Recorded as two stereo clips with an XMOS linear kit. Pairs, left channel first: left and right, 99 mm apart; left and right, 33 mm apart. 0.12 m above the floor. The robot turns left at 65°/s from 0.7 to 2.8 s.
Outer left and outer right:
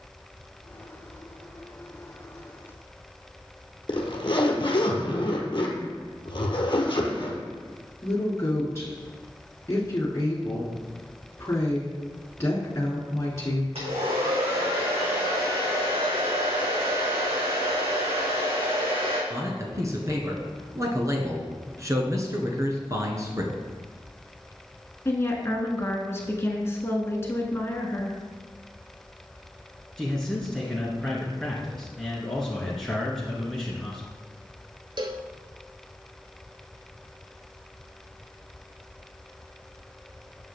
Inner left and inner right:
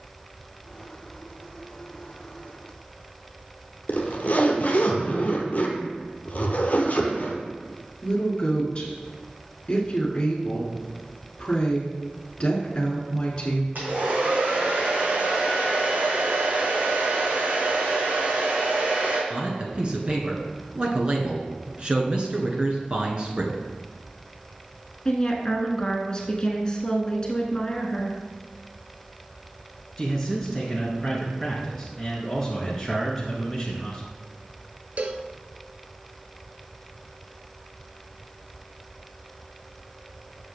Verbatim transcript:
Little goat, if you're able, pray deck out my table. On it, a piece of paper, like a label, showed Mister Wicker's fine scribble. And yet Ermengarde was beginning slowly to admire her. She had since taken up private practice and also had charge of a mission hospital.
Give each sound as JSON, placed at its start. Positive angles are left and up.
{"t": 3.9, "sound": "a zipper", "side_deg": 55, "distance_m": 1.2}
{"t": 8.0, "sound": "a woman speaking", "side_deg": 30, "distance_m": 1.3}
{"t": 13.8, "sound": "a hair dryer", "side_deg": -80, "distance_m": 3.0}
{"t": 19.3, "sound": "a man speaking", "side_deg": -35, "distance_m": 1.2}
{"t": 25.1, "sound": "a woman speaking", "side_deg": 25, "distance_m": 1.2}
{"t": 30.0, "sound": "a man speaking", "side_deg": 5, "distance_m": 1.4}
{"t": 35.0, "sound": "a cowbell", "side_deg": -55, "distance_m": 0.6}